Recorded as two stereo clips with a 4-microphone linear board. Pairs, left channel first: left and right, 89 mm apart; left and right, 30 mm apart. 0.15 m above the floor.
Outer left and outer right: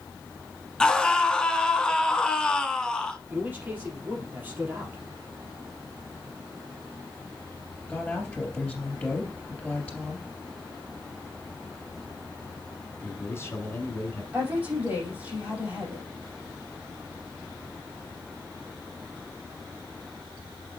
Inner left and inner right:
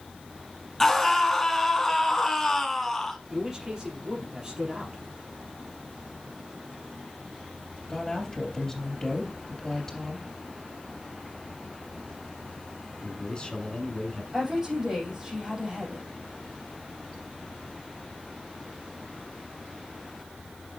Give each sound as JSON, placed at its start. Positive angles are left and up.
{"t": 0.8, "sound": "a scream", "side_deg": 10, "distance_m": 1.1}
{"t": 3.3, "sound": "a man speaking", "side_deg": -20, "distance_m": 4.5}
{"t": 7.9, "sound": "a woman speaking", "side_deg": 10, "distance_m": 2.5}
{"t": 13.0, "sound": "a man speaking", "side_deg": 30, "distance_m": 1.9}
{"t": 14.3, "sound": "a woman speaking", "side_deg": -15, "distance_m": 5.0}